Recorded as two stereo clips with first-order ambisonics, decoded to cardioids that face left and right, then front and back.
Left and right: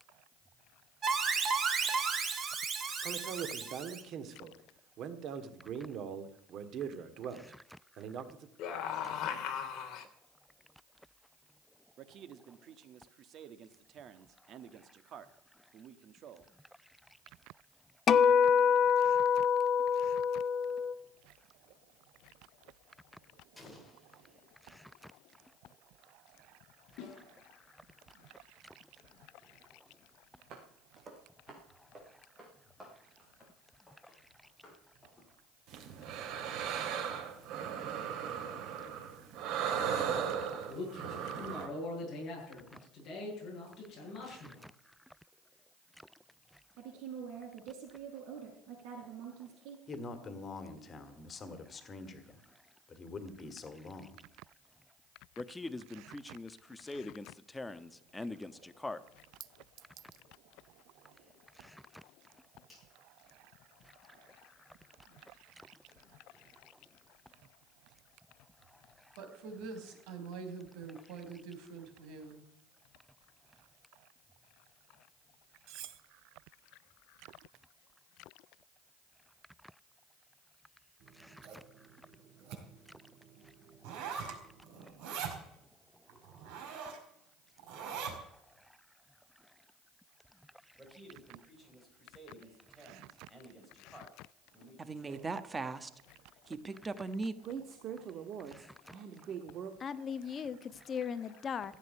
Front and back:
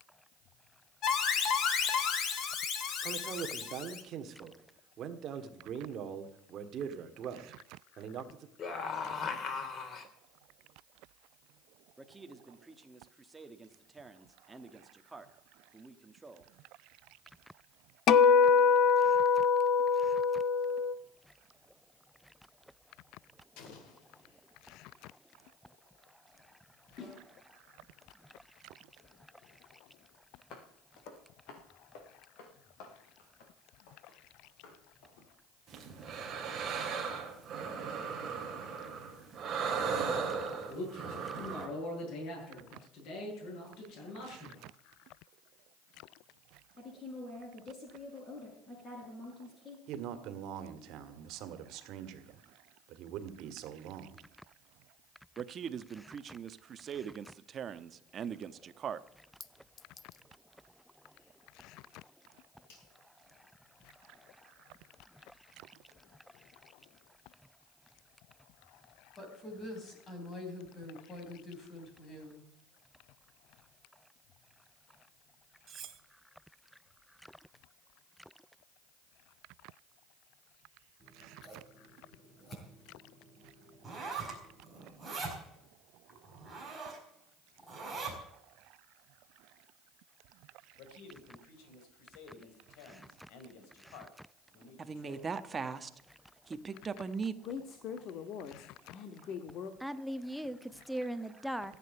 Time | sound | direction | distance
1.0 | an alarm | 35° right | 1.6 m
3.0 | a man speaking | 130° right | 1.5 m
8.6 | a scream | 50° left | 2.5 m
12.0 | a man speaking | 105° right | 1.0 m
18.1 | a guitar | 35° left | 0.6 m
23.6 | an explosion | 5° left | 2.5 m
27.0 | a snare drum | 50° left | 8 m
30.5 | footsteps | 40° right | 3 m
35.7 | breathing | 115° right | 3 m
40.7 | a man speaking | 30° left | 9 m
46.8 | a woman speaking | 65° right | 6.5 m
49.9 | a man speaking | 155° left | 1.6 m
55.4 | a man speaking | 165° left | 0.6 m
59.4 | a clink | 55° right | 0.6 m
62.7 | a finger snap | 5° left | 8 m
69.2 | a woman speaking | 65° right | 4 m
75.7 | cutlery clinking | 120° right | 1.0 m
81.0 | scissors | 70° right | 4.5 m
83.8 | a zipper | 95° right | 5 m
90.8 | a man speaking | 10° right | 4 m
94.8 | a woman speaking | 145° right | 0.7 m
97.4 | a woman speaking | 40° right | 1.1 m
99.8 | a woman speaking | 90° left | 0.7 m